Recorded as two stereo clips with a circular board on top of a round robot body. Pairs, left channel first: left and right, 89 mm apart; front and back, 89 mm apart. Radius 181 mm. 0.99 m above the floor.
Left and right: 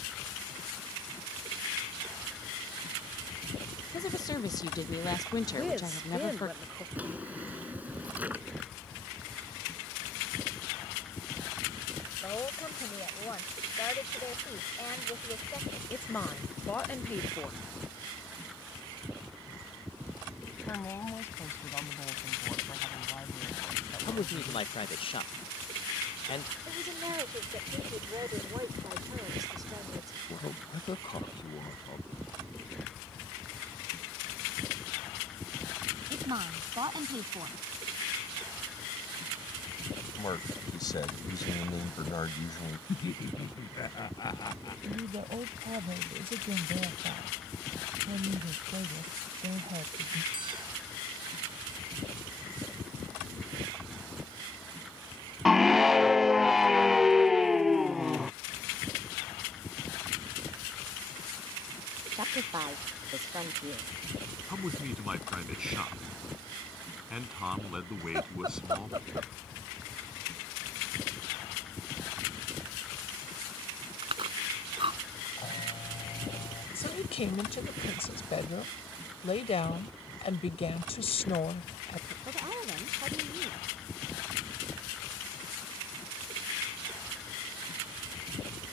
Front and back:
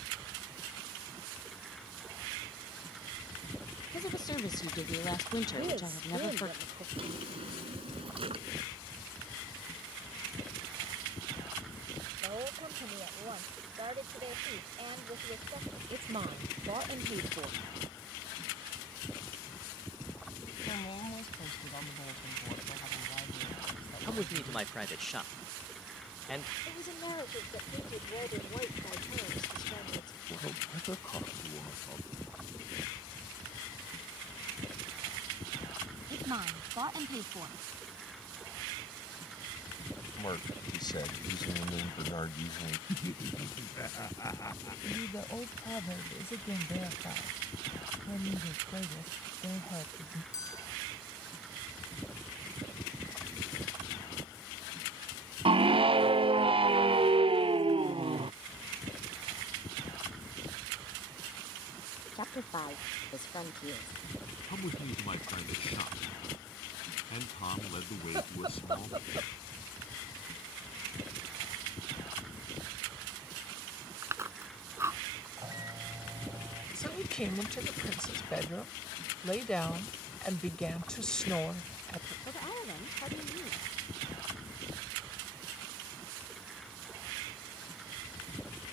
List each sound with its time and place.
3.9 s a woman speaking: 45° left
5.5 s a woman speaking: 175° right
7.0 s a drawer: 165° right
12.2 s a woman speaking: 155° left
15.9 s a woman speaking: 165° left
20.7 s a woman speaking: 25° left
24.0 s a man speaking: 90° left
26.7 s a woman speaking: 40° right
30.3 s a man speaking: 60° left
36.1 s a woman speaking: 130° right
40.2 s a man speaking: 45° left
42.9 s laughter: 50° left
44.9 s a woman speaking: 65° right
50.3 s a bell: 55° right
55.5 s a scream: 175° right
62.1 s a woman speaking: 40° right
64.5 s a man speaking: 5° right
68.0 s laughter: 140° right
74.0 s chewing: 120° right
75.4 s a microwave: 125° left
76.8 s a woman speaking: 85° left
82.2 s a woman speaking: 45° right